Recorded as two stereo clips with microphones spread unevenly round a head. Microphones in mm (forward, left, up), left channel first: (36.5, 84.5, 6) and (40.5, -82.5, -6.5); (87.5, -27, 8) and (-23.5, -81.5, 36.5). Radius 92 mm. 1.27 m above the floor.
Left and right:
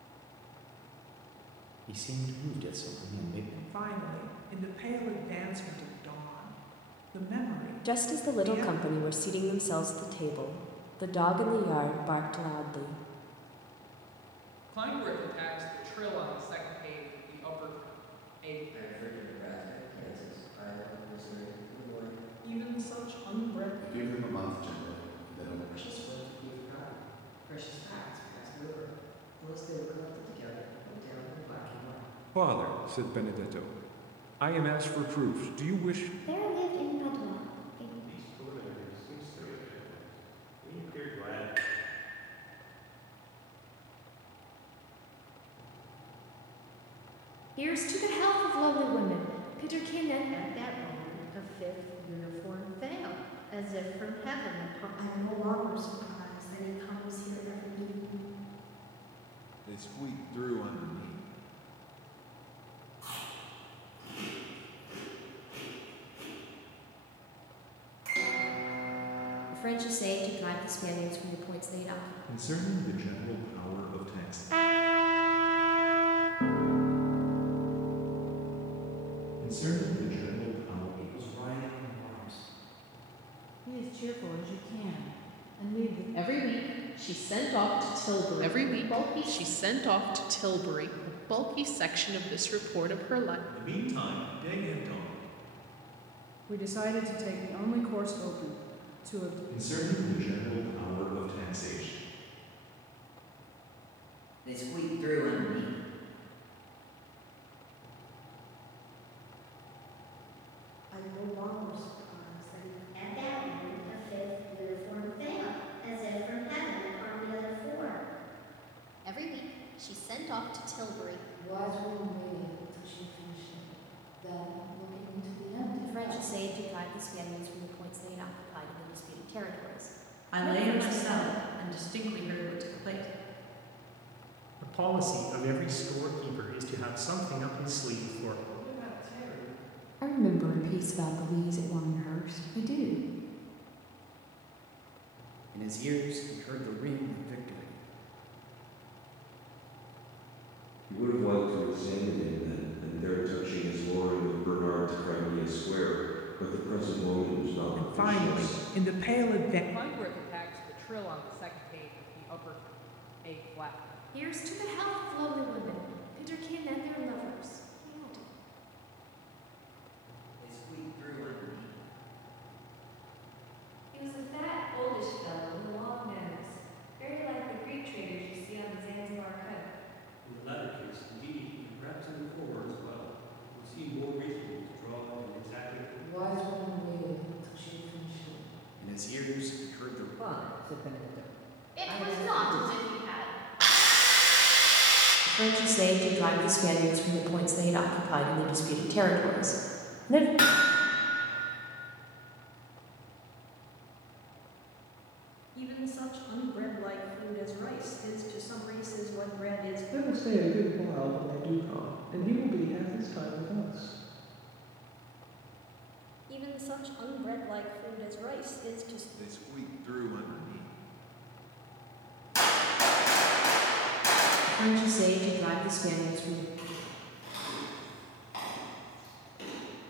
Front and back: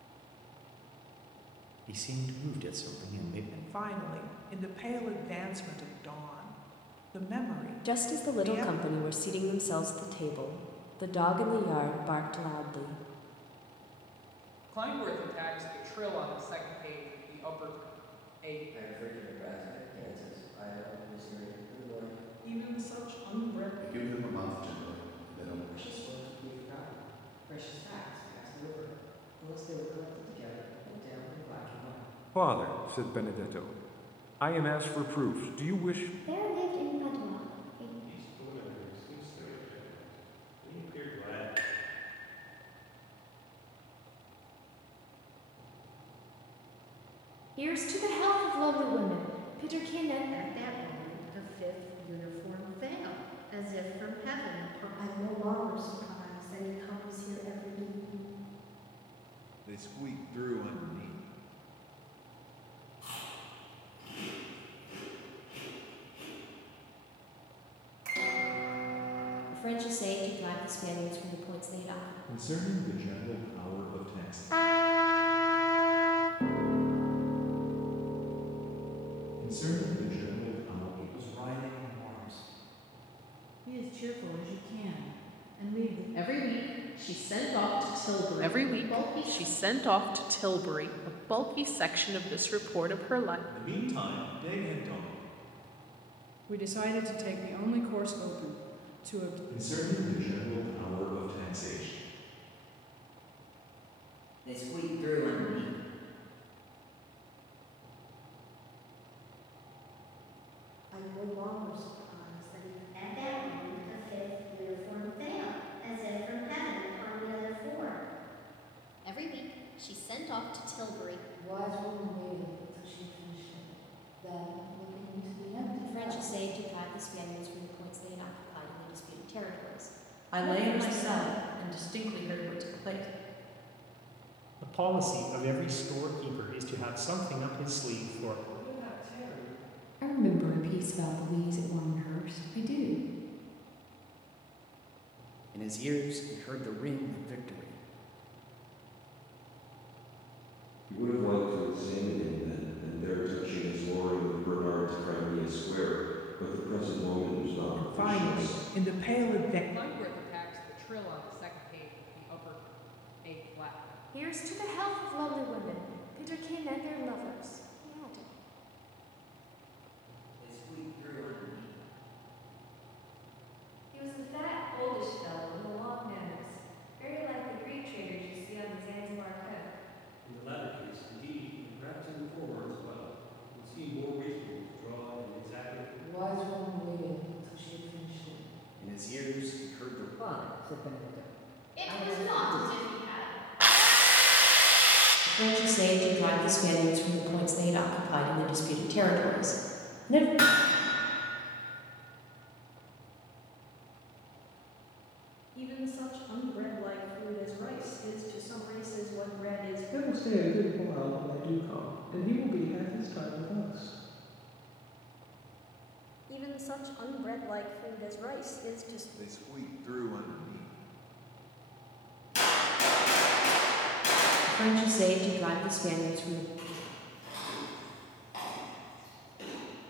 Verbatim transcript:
He seemed moved at something and waited. And finally, in the pale advancement of dawn, the memory... Just as the little the company were seating themselves at the table, the dog in the yard barked loudly. Kleinworth attacks the trill on the second page of the upper eight. Even such unbred... I give them a month, General, and then I'll... Precious words give God. Precious facts passed over. Unless they were collected together, put down in black and white. Father, said Benedetto, I am asked for proofs. Do you wish... There live in Padua. These preliminaries seems to be when you appear glad. Here's to the health of lovely women. Peterkin and at that moment, the fifth uniform fell, as if from heaven. I'm no longer surprised that he comes here every evening. They squeak through underneath. The French essay to drive the Spaniards from the points they occupied. Concerning the general power of taxing. Concerning the general power, it was riding on Mars. Be as cheerful as you can, and leave the... Every week, she sent off to Tilbury. Every week, she sent off to Tilbury a bulky section of this report of her life. In the meantime, day had dawned. We decided to take the only course open to a... Concerning the general power of taxation. They squeaked through underneath. I'm no longer surprised that he... At that moment, the fifth uniform fell, as if from heaven upon the other four. Every week, she sent off to Tilbury. Wise woman waited until she finished it. Then, looking into the empty... The French essayed to drive the Spaniards from the points they had occupied in the disputed territories. I lay in my cell and distinctly heard what took place. The policy of every storekeeper is to have something up his sleeve for... I remember a piece about the Lees at Warminghurst. I do. In his ears, he heard the ring of victory. He would have liked to examine him then, and there touching his loin with Bernard's Crimea Square, but the present moment was not. Finally, in the pale advance. Kleinworth attacks the trill on the second page of the upper A flat. Here's to the health of lovely women, Peterkin and their lovers. He was the fat, oldish fellow with the long nose, very like the Greek traders you see on the Zanzibar coast. In the latter case, indeed, and perhaps in the former as well, it would seem more reasonable to draw an exact... Wise woman waited until she had finished it. In his ears, he heard the... Father, said Benedetto. It I was not as if he had. The French essayed to drive the Spaniards from the points they had occupied in the disputed territories. Never... Even such unbread-like food as rice is to some races what bread is. Let him stay a good while when they do come, and he will be half his time with us. Even such unbread-like food as rice is to... They squeak through underneath. The French essayed to drive the Spaniards from the...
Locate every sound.
1.9 s a man speaking: 150° right, 0.8 m
3.5 s a woman speaking: 65° right, 1.3 m
7.8 s a woman speaking: 30° left, 0.7 m
14.7 s a woman speaking: 85° right, 1.5 m
18.7 s a man speaking: 120° left, 1.9 m
22.4 s a woman speaking: 25° left, 1.8 m
23.8 s a man speaking: 160° left, 1.5 m
25.7 s a man speaking: 100° left, 3 m
32.4 s a man speaking: 50° right, 0.7 m
36.2 s a woman speaking: 150° left, 1.0 m
38.0 s a man speaking: 5° left, 3 m
41.6 s tapping: 120° right, 1.4 m
47.6 s a woman speaking: 145° left, 0.9 m
50.3 s a woman speaking: 175° right, 1.1 m
55.0 s a woman speaking: 105° left, 2 m
59.7 s a man speaking: 160° left, 0.5 m
63.0 s chewing: 20° left, 3.5 m
68.0 s a microwave: 150° right, 1.4 m
69.5 s a woman speaking: 60° left, 0.8 m
72.3 s a man speaking: 75° left, 0.9 m
74.5 s a trumpet: 40° right, 0.5 m
76.4 s a piano: 110° left, 1.0 m
79.4 s a man speaking: 50° left, 3.5 m
81.0 s a man speaking: 145° left, 3.5 m
83.7 s a woman speaking: 165° left, 0.5 m
86.1 s a woman speaking: 40° left, 0.8 m
88.4 s a woman speaking: 70° right, 0.6 m
93.5 s a man speaking: 100° right, 1.8 m
96.5 s a woman speaking: 160° right, 0.8 m
99.5 s a man speaking: 75° left, 3.5 m
104.5 s a man speaking: 60° left, 2 m
110.9 s a woman speaking: 155° left, 2.5 m
112.9 s a woman speaking: 155° left, 3.5 m
119.0 s a woman speaking: 20° right, 1.1 m
121.4 s a woman speaking: 140° left, 2.5 m
125.8 s a woman speaking: 10° right, 1.6 m
130.3 s a woman speaking: 95° right, 1.4 m
134.6 s a man speaking: 115° right, 1.2 m
138.4 s a man speaking: 15° left, 4 m
140.0 s a woman speaking: 20° left, 0.9 m
145.5 s a man speaking: 65° right, 0.8 m
150.9 s a man speaking: 60° left, 1.2 m
157.8 s a woman speaking: 60° left, 0.7 m
159.7 s a woman speaking: 15° left, 0.6 m
164.1 s a woman speaking: 80° right, 1.4 m
170.4 s a man speaking: 80° left, 3 m
173.9 s a woman speaking: 45° left, 3.5 m
180.2 s a man speaking: 70° left, 3 m
186.0 s a woman speaking: 95° left, 3 m
188.8 s a man speaking: 100° left, 1.2 m
190.2 s a man speaking: 15° right, 1.0 m
191.8 s a woman speaking: 5° right, 3 m
193.6 s a drill: 75° right, 0.8 m
195.3 s a woman speaking: 15° left, 1.5 m
200.4 s hammering: 60° left, 1.6 m
205.6 s a woman speaking: 70° left, 1.4 m
209.9 s a woman speaking: 20° right, 1.3 m
216.3 s a woman speaking: 30° right, 1.1 m
219.2 s a man speaking: 90° right, 1.1 m
222.3 s a gunshot: 35° left, 1.4 m
224.5 s a woman speaking: 70° right, 1.1 m
226.6 s chewing: 65° left, 3.5 m